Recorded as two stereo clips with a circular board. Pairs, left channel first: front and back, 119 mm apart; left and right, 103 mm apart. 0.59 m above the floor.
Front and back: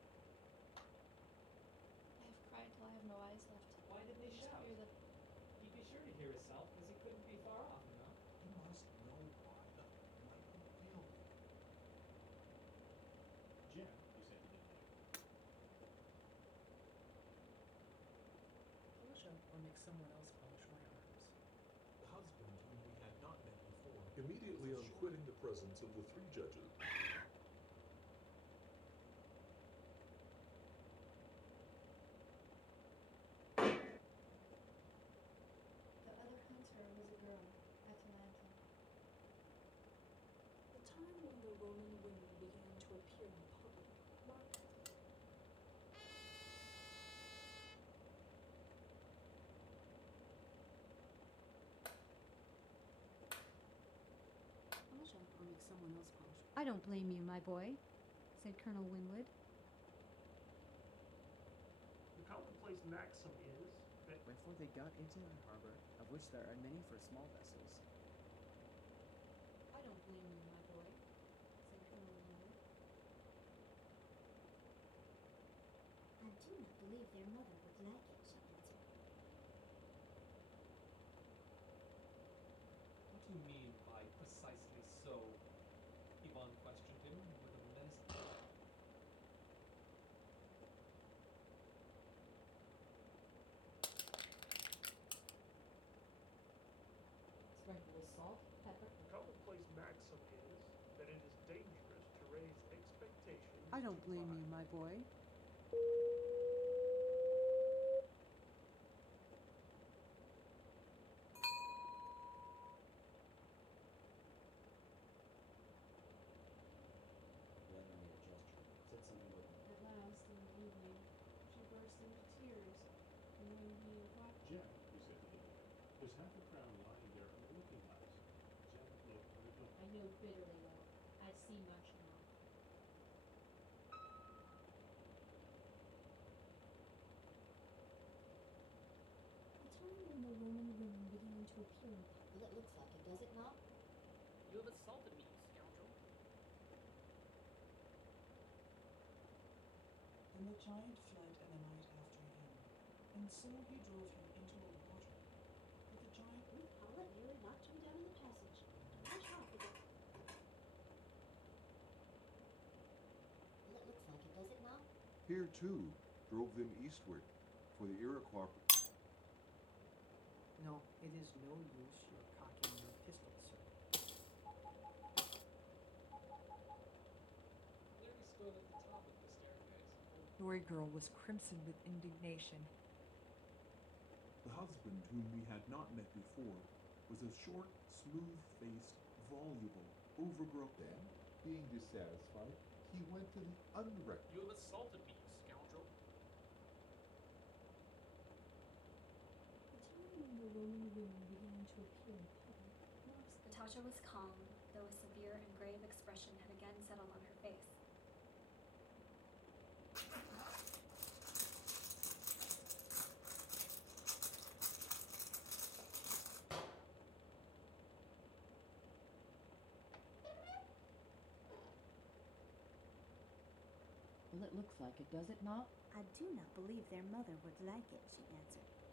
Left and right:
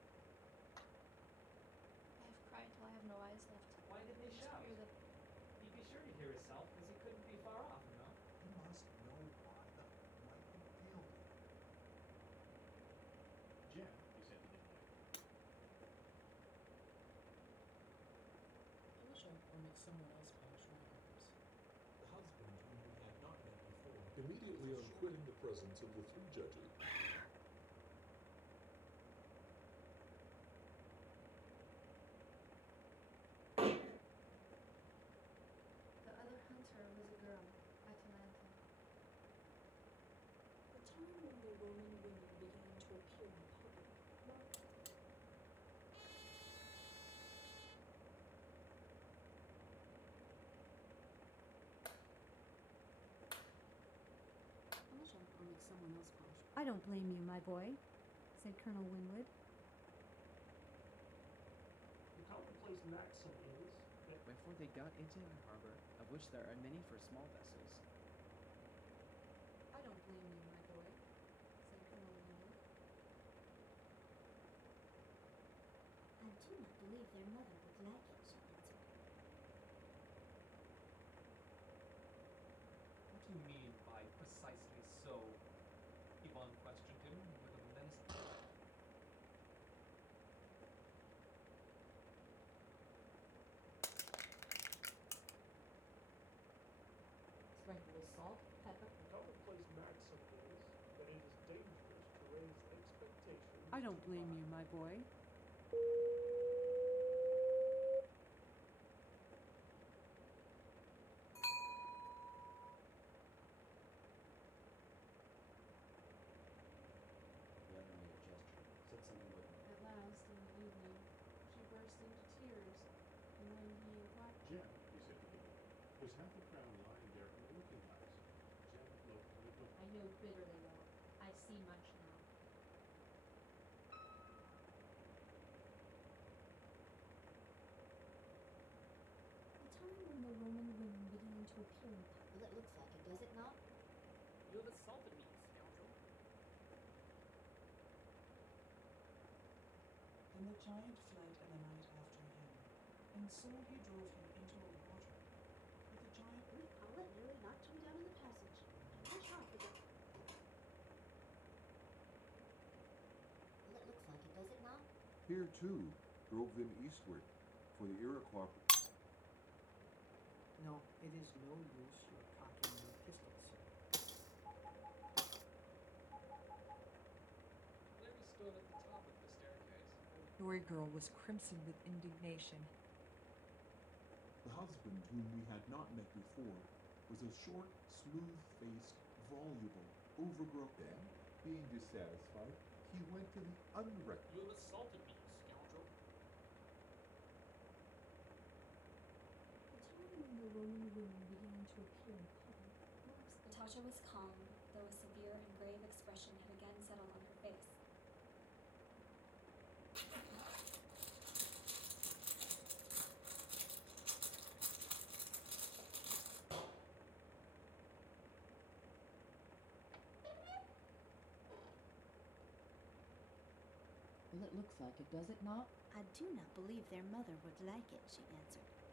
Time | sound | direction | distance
0.8 | a clap | 35° left | 2.5 m
2.2 | a woman speaking | 30° right | 2 m
3.9 | a man speaking | 10° left | 4 m
8.4 | a man speaking | 35° left | 2.5 m
13.7 | a man speaking | 10° left | 2.5 m
15.1 | breaking glass | 105° left | 1.3 m
19.0 | a woman speaking | 105° left | 2 m
22.0 | a man speaking | 90° right | 3 m
24.2 | a man speaking | 120° right | 2 m
26.8 | a bird | 80° right | 2.5 m
33.6 | hammering | 85° right | 0.7 m
36.0 | a woman speaking | 5° left | 7 m
40.7 | a woman speaking | 90° right | 3 m
44.5 | a buzzer | 85° left | 1.1 m
45.9 | a trumpet | 85° right | 1.6 m
51.9 | a clap | 45° left | 1.7 m
54.9 | a woman speaking | 130° right | 1.6 m
56.6 | a woman speaking | 70° left | 0.7 m
62.2 | a man speaking | 100° left | 2.5 m
64.3 | a man speaking | 20° left | 0.6 m
69.7 | a woman speaking | 30° right | 2.5 m
76.2 | a woman speaking | 45° right | 6 m
83.1 | a man speaking | 20° right | 5 m
88.1 | a gunshot | 45° right | 0.7 m
93.8 | crushing | 35° left | 0.5 m
97.5 | a woman speaking | 10° right | 1.8 m
99.0 | a man speaking | 90° right | 2.5 m
103.7 | a woman speaking | 145° left | 0.6 m
105.7 | an alarm | 105° right | 0.6 m
111.3 | a bell | 130° left | 0.7 m
117.7 | a man speaking | 10° left | 2 m
119.7 | a woman speaking | straight ahead | 4.5 m
124.4 | a man speaking | 45° right | 5 m
129.8 | a woman speaking | straight ahead | 4 m
133.9 | a piano | 70° right | 4.5 m
139.6 | a woman speaking | 15° right | 6.5 m
142.3 | a woman speaking | 35° right | 3 m
144.5 | a man speaking | 115° left | 1.3 m
150.3 | a woman speaking | 35° right | 5 m
156.5 | a woman speaking | 35° right | 7.5 m
158.7 | dishes clattering | 75° right | 4.5 m
163.7 | a woman speaking | 40° right | 8 m
165.3 | a man speaking | 80° left | 0.9 m
168.7 | breaking glass | 5° left | 0.9 m
170.6 | a man speaking | 130° left | 1.1 m
172.6 | a pop | 40° right | 0.5 m
174.4 | a phone ringing | 45° right | 7 m
178.0 | a man speaking | 5° left | 3 m
180.4 | a woman speaking | 50° right | 0.7 m
184.4 | a man speaking | 55° left | 1.2 m
190.8 | a man speaking | 40° right | 1.4 m
194.3 | a man speaking | 90° right | 2.5 m
199.7 | a woman speaking | 15° right | 5 m
203.4 | a woman speaking | 80° right | 2.5 m
209.9 | a zipper | 65° right | 1.8 m
216.5 | an explosion | 100° right | 3.5 m
219.9 | a squeak | 50° right | 0.9 m
224.3 | a woman speaking | 75° left | 0.8 m
225.9 | a woman speaking | 175° left | 0.6 m